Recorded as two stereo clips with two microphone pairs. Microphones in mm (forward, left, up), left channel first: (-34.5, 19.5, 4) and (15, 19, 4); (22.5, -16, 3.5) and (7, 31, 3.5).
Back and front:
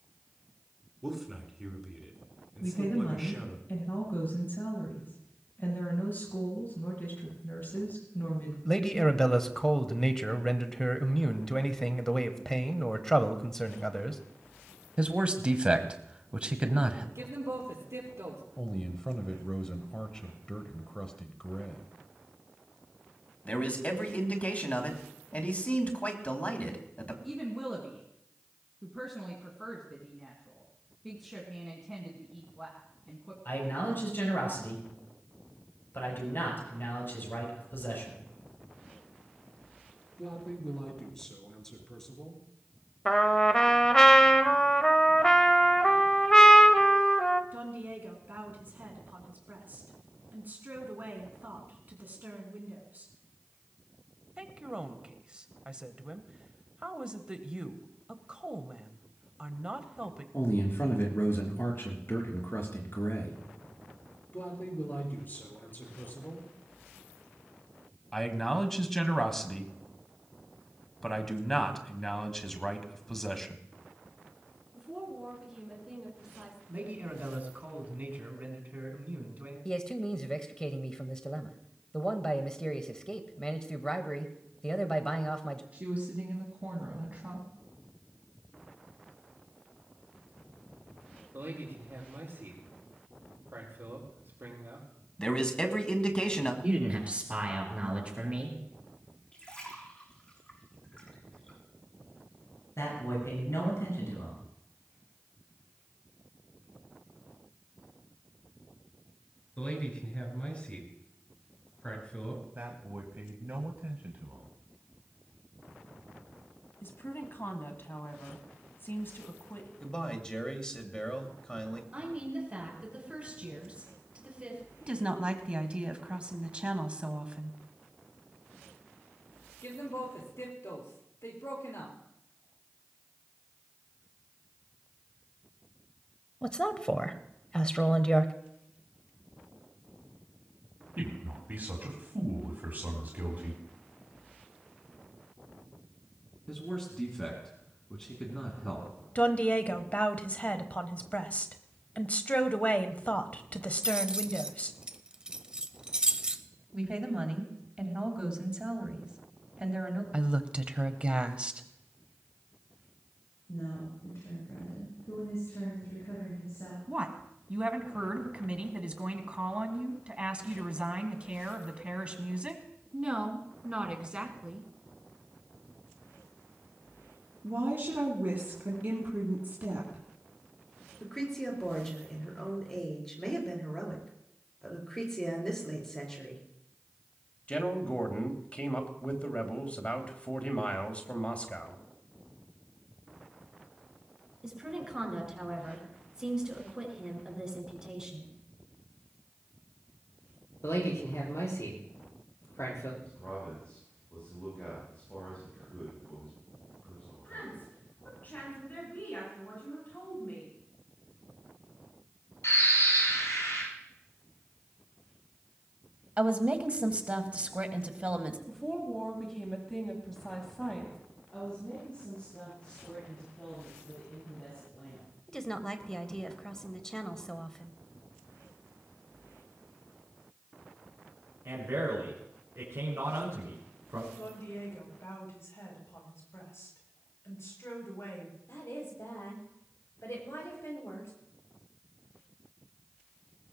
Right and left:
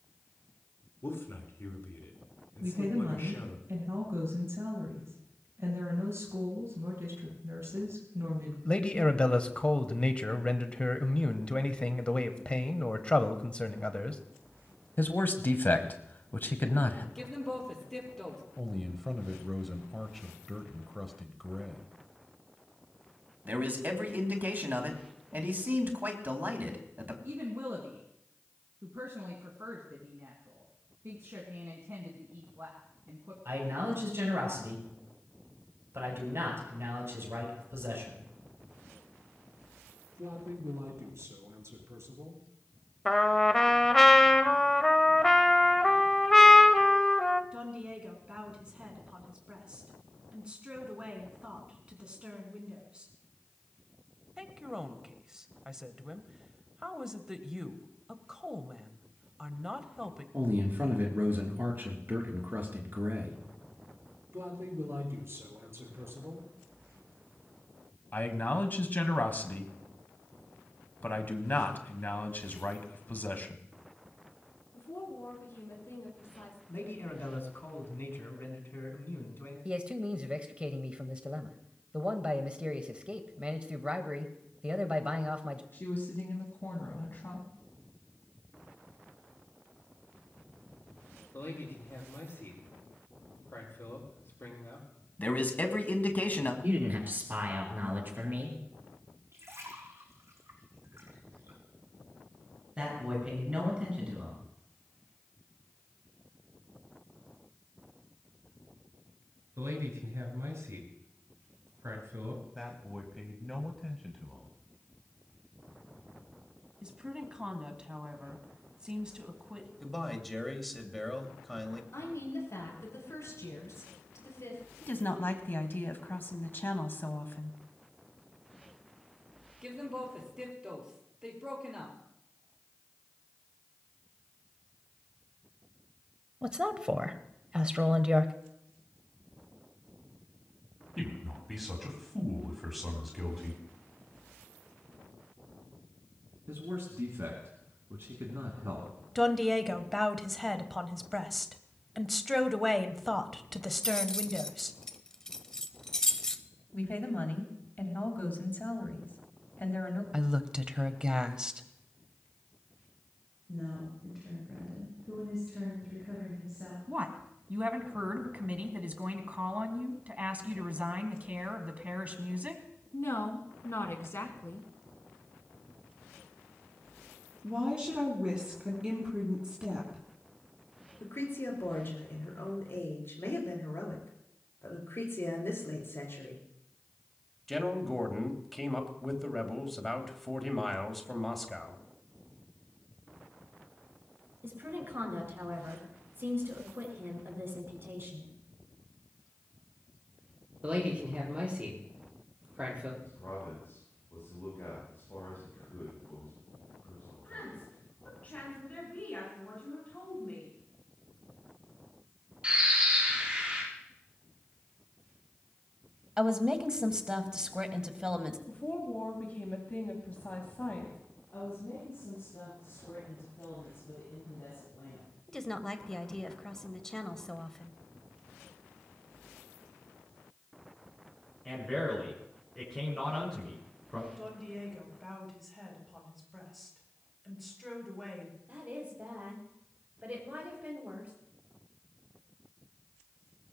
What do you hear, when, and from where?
1.0 s a man speaking: 90° right, 3 m
2.6 s a woman speaking: 135° left, 8.5 m
8.7 s a man speaking: 110° right, 1.0 m
15.0 s a man speaking: 55° right, 1.2 m
17.1 s a man speaking: 10° left, 5.5 m
18.6 s a man speaking: 155° right, 1.0 m
23.4 s a man speaking: 135° left, 2 m
27.2 s a woman speaking: 90° left, 2 m
33.5 s a man speaking: 140° left, 6.5 m
40.2 s a man speaking: 100° left, 3.5 m
43.0 s a trumpet: 140° right, 0.7 m
47.5 s a woman speaking: 40° left, 3 m
54.4 s a woman speaking: 45° left, 1.1 m
60.3 s a man speaking: 150° left, 3.5 m
64.3 s a man speaking: 130° left, 4.5 m
68.1 s a man speaking: 100° right, 1.5 m
74.7 s a woman speaking: 80° right, 3.5 m
76.7 s a man speaking: 50° right, 3.5 m
79.7 s a man speaking: 130° left, 1.2 m
85.7 s a woman speaking: 45° right, 2 m
91.3 s a man speaking: 40° right, 5.5 m
95.2 s a man speaking: 115° right, 1.7 m
96.6 s a man speaking: 60° left, 4.5 m
99.3 s a splash: 115° left, 6.5 m
102.8 s a man speaking: 175° left, 9 m
109.6 s a man speaking: 115° left, 5.5 m
112.5 s a man speaking: 20° left, 1.3 m
116.8 s a woman speaking: 175° left, 1.9 m
119.8 s a man speaking: 155° right, 1.5 m
121.9 s a woman speaking: 65° right, 7 m
124.8 s a woman speaking: 55° right, 1.6 m
129.6 s a man speaking: 175° right, 5 m
136.4 s a woman speaking: 145° left, 0.9 m
141.0 s a man speaking: 20° left, 2 m
146.5 s a man speaking: 105° left, 2.5 m
149.2 s a woman speaking: 160° right, 1.0 m
153.8 s keys jangling: 25° right, 0.7 m
156.7 s a woman speaking: 60° right, 2.0 m
160.1 s a woman speaking: 45° left, 1.1 m
163.5 s a woman speaking: 170° right, 6 m
166.9 s a woman speaking: 60° left, 1.9 m
172.9 s a woman speaking: 65° right, 2 m
177.4 s a woman speaking: 40° left, 3 m
181.0 s a woman speaking: 100° right, 4.5 m
187.5 s a man speaking: 155° right, 1.7 m
194.4 s a woman speaking: 75° left, 4.5 m
200.6 s a man speaking: 170° left, 5.5 m
203.0 s a man speaking: 120° right, 8 m
207.2 s a woman speaking: 130° right, 7.5 m
212.4 s a bird: 175° left, 5.5 m
216.2 s a woman speaking: 45° left, 1.5 m
218.5 s a woman speaking: 100° right, 1.9 m
221.3 s a woman speaking: 115° right, 9 m
225.3 s a woman speaking: 130° right, 1.0 m
231.4 s a man speaking: 15° left, 4 m
234.2 s a woman speaking: 160° right, 6 m
238.5 s a woman speaking: 165° left, 6 m